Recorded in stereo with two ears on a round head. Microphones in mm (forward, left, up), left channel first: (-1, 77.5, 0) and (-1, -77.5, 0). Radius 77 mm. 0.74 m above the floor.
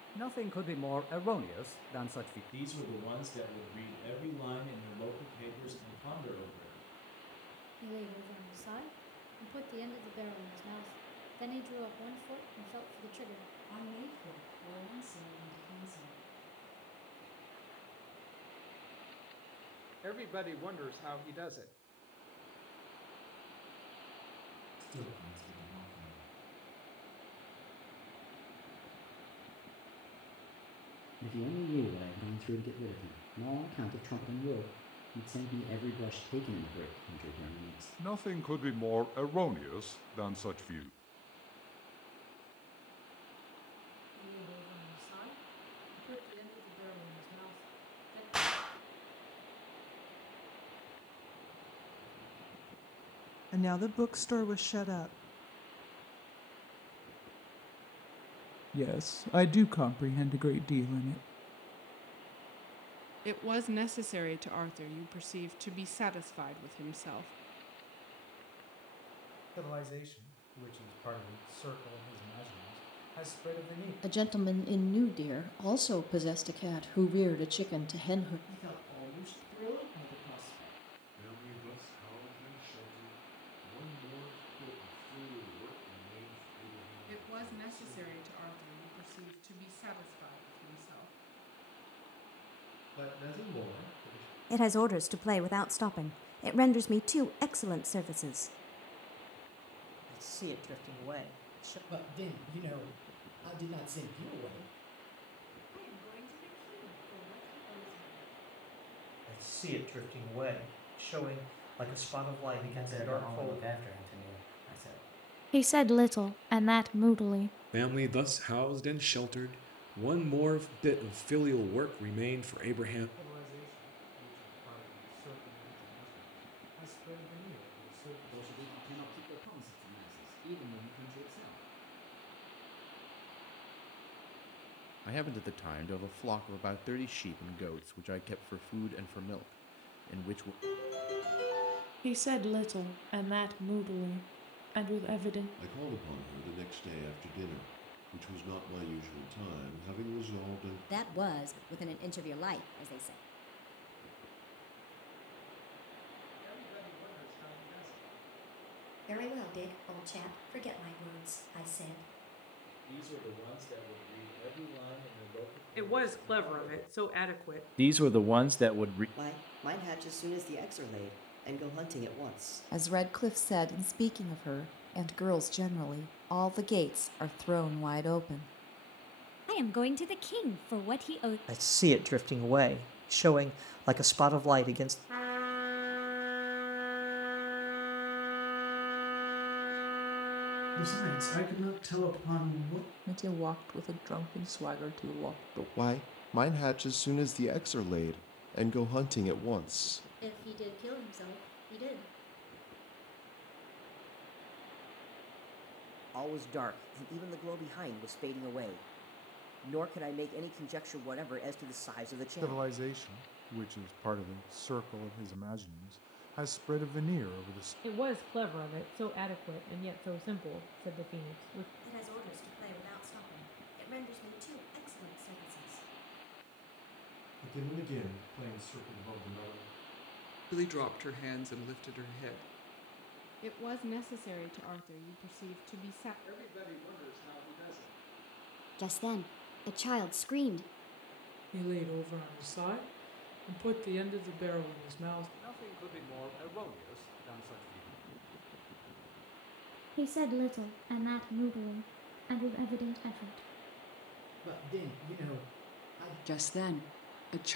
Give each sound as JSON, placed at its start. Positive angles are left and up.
{"t": 0.1, "sound": "a man speaking", "side_deg": 15, "distance_m": 0.8}
{"t": 2.5, "sound": "a man speaking", "side_deg": 45, "distance_m": 5.5}
{"t": 7.8, "sound": "a woman speaking", "side_deg": -40, "distance_m": 1.9}
{"t": 13.7, "sound": "a woman speaking", "side_deg": 15, "distance_m": 5.0}
{"t": 20.0, "sound": "a woman speaking", "side_deg": -10, "distance_m": 1.6}
{"t": 24.8, "sound": "a man speaking", "side_deg": -30, "distance_m": 7.5}
{"t": 31.2, "sound": "a man speaking", "side_deg": 50, "distance_m": 2.0}
{"t": 38.0, "sound": "a man speaking", "side_deg": 5, "distance_m": 0.8}
{"t": 44.2, "sound": "a woman speaking", "side_deg": -80, "distance_m": 3.5}
{"t": 48.3, "sound": "a gunshot", "side_deg": -5, "distance_m": 0.8}
{"t": 53.5, "sound": "a woman speaking", "side_deg": 15, "distance_m": 0.6}
{"t": 58.7, "sound": "a woman speaking", "side_deg": 20, "distance_m": 0.5}
{"t": 63.2, "sound": "a woman speaking", "side_deg": -40, "distance_m": 0.6}
{"t": 69.6, "sound": "a man speaking", "side_deg": 25, "distance_m": 3.0}
{"t": 74.0, "sound": "a woman speaking", "side_deg": 25, "distance_m": 1.0}
{"t": 78.5, "sound": "a woman speaking", "side_deg": 60, "distance_m": 5.0}
{"t": 81.2, "sound": "a man speaking", "side_deg": -10, "distance_m": 7.0}
{"t": 87.1, "sound": "a woman speaking", "side_deg": -60, "distance_m": 4.5}
{"t": 93.0, "sound": "a man speaking", "side_deg": 55, "distance_m": 6.5}
{"t": 94.5, "sound": "a woman speaking", "side_deg": 15, "distance_m": 0.7}
{"t": 100.1, "sound": "a man speaking", "side_deg": -20, "distance_m": 1.5}
{"t": 101.9, "sound": "a man speaking", "side_deg": -35, "distance_m": 3.5}
{"t": 105.7, "sound": "a woman speaking", "side_deg": 10, "distance_m": 9.0}
{"t": 109.3, "sound": "a man speaking", "side_deg": -10, "distance_m": 4.5}
{"t": 112.5, "sound": "a man speaking", "side_deg": -15, "distance_m": 5.0}
{"t": 115.5, "sound": "a woman speaking", "side_deg": 0, "distance_m": 0.5}
{"t": 117.7, "sound": "a man speaking", "side_deg": -50, "distance_m": 1.3}
{"t": 123.2, "sound": "a man speaking", "side_deg": -20, "distance_m": 8.0}
{"t": 128.2, "sound": "a man speaking", "side_deg": -75, "distance_m": 1.8}
{"t": 135.1, "sound": "a man speaking", "side_deg": 45, "distance_m": 0.6}
{"t": 140.6, "sound": "a piano", "side_deg": 40, "distance_m": 9.5}
{"t": 142.0, "sound": "a woman speaking", "side_deg": -40, "distance_m": 1.3}
{"t": 145.6, "sound": "a man speaking", "side_deg": -50, "distance_m": 1.6}
{"t": 150.9, "sound": "a woman speaking", "side_deg": 55, "distance_m": 1.1}
{"t": 156.4, "sound": "a woman speaking", "side_deg": 80, "distance_m": 5.0}
{"t": 159.1, "sound": "a woman speaking", "side_deg": 45, "distance_m": 4.5}
{"t": 162.9, "sound": "a man speaking", "side_deg": 25, "distance_m": 9.5}
{"t": 165.8, "sound": "a woman speaking", "side_deg": 65, "distance_m": 1.6}
{"t": 167.8, "sound": "a man speaking", "side_deg": -10, "distance_m": 0.5}
{"t": 169.2, "sound": "a man speaking", "side_deg": -40, "distance_m": 2.0}
{"t": 172.7, "sound": "a woman speaking", "side_deg": 25, "distance_m": 0.8}
{"t": 179.5, "sound": "a woman speaking", "side_deg": 35, "distance_m": 0.6}
{"t": 181.5, "sound": "a man speaking", "side_deg": -20, "distance_m": 0.7}
{"t": 185.1, "sound": "a trumpet", "side_deg": -15, "distance_m": 3.0}
{"t": 190.8, "sound": "a man speaking", "side_deg": 80, "distance_m": 4.5}
{"t": 193.1, "sound": "a woman speaking", "side_deg": -20, "distance_m": 1.2}
{"t": 195.8, "sound": "a man speaking", "side_deg": 30, "distance_m": 0.5}
{"t": 200.2, "sound": "a woman speaking", "side_deg": 65, "distance_m": 2.5}
{"t": 206.1, "sound": "a man speaking", "side_deg": -15, "distance_m": 0.9}
{"t": 212.4, "sound": "a man speaking", "side_deg": -25, "distance_m": 0.5}
{"t": 217.8, "sound": "a woman speaking", "side_deg": -30, "distance_m": 0.8}
{"t": 221.8, "sound": "a woman speaking", "side_deg": 80, "distance_m": 4.0}
{"t": 227.4, "sound": "a man speaking", "side_deg": 25, "distance_m": 6.0}
{"t": 230.5, "sound": "a woman speaking", "side_deg": 70, "distance_m": 1.5}
{"t": 233.4, "sound": "a woman speaking", "side_deg": 35, "distance_m": 0.9}
{"t": 236.2, "sound": "a woman speaking", "side_deg": 55, "distance_m": 8.0}
{"t": 238.8, "sound": "a woman speaking", "side_deg": 30, "distance_m": 0.8}
{"t": 241.5, "sound": "a woman speaking", "side_deg": -55, "distance_m": 1.7}
{"t": 245.4, "sound": "a man speaking", "side_deg": 5, "distance_m": 2.0}
{"t": 250.0, "sound": "a woman speaking", "side_deg": -60, "distance_m": 0.9}
{"t": 254.4, "sound": "a man speaking", "side_deg": -60, "distance_m": 2.5}
{"t": 256.3, "sound": "a woman speaking", "side_deg": 60, "distance_m": 1.1}